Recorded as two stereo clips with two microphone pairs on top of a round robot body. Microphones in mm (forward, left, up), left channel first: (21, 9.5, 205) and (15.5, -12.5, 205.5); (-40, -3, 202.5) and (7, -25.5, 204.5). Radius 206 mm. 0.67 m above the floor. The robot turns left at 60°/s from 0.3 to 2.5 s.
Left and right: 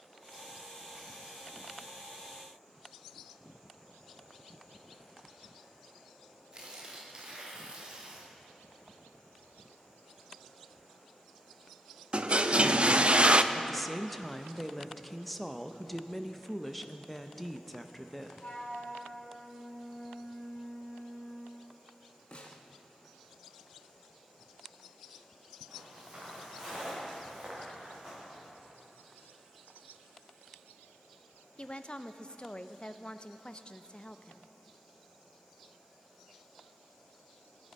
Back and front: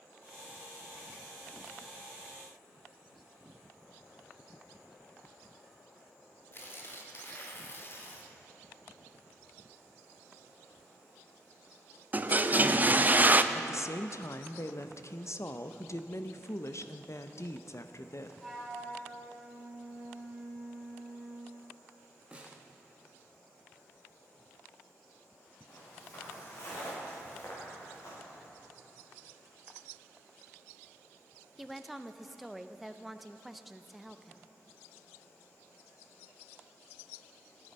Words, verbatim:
At the same time, they left King Saul, who did many foolish and bad deeds after them. He went on with his story without wanting questions to help him.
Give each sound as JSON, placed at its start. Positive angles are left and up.
{"t": 6.5, "sound": "tearing paper", "azimuth_deg": -160, "distance_m": 1.6}
{"t": 12.1, "sound": "a toilet flushing", "azimuth_deg": -80, "distance_m": 0.7}
{"t": 13.5, "sound": "a woman speaking", "azimuth_deg": 160, "distance_m": 0.7}
{"t": 18.4, "sound": "a flute", "azimuth_deg": 60, "distance_m": 4.5}
{"t": 22.3, "sound": "a snare drum", "azimuth_deg": 40, "distance_m": 1.4}
{"t": 25.7, "sound": "footsteps", "azimuth_deg": -155, "distance_m": 4.0}
{"t": 31.6, "sound": "a woman speaking", "azimuth_deg": 65, "distance_m": 0.7}